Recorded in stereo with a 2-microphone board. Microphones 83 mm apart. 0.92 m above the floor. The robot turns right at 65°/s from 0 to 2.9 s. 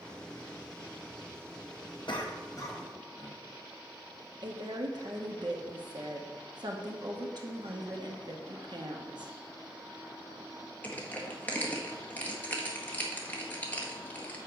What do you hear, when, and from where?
2.1 s a cough: 70° left (ahead or behind), 1.9 m; by 3.4 s 25° left (ahead or behind), 1.9 m
4.4 s a woman speaking: 55° right (ahead or behind), 1.6 m
10.8 s crushing: 20° left (ahead or behind), 1.5 m